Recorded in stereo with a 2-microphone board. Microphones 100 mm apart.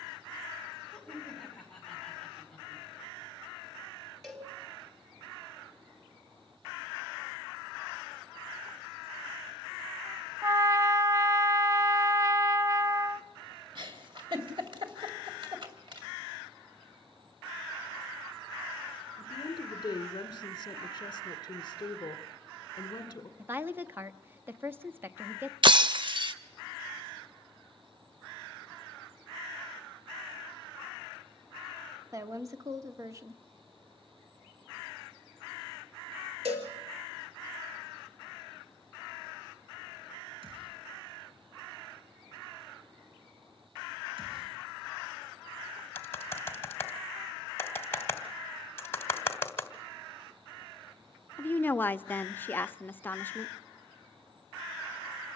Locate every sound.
0.9 s laughter: 5° left (ahead or behind), 5.5 m
4.2 s a cowbell: centre (ahead or behind), 3.5 m
10.4 s a trumpet: 35° right (ahead or behind), 0.7 m
13.8 s a giggle: 55° right (ahead or behind), 2.5 m
19.2 s a woman speaking: 45° left (ahead or behind), 1.7 m
23.4 s a woman speaking: 20° right (ahead or behind), 0.8 m
25.6 s breaking glass: 55° right (ahead or behind), 0.6 m
32.1 s a woman speaking: 30° right (ahead or behind), 1.0 m
36.5 s a cowbell: 85° right, 3.5 m
40.4 s a gunshot: 65° right (ahead or behind), 4 m
46.0 s typing on a keyboard: 25° left (ahead or behind), 1.6 m
51.4 s a woman speaking: 20° left (ahead or behind), 0.6 m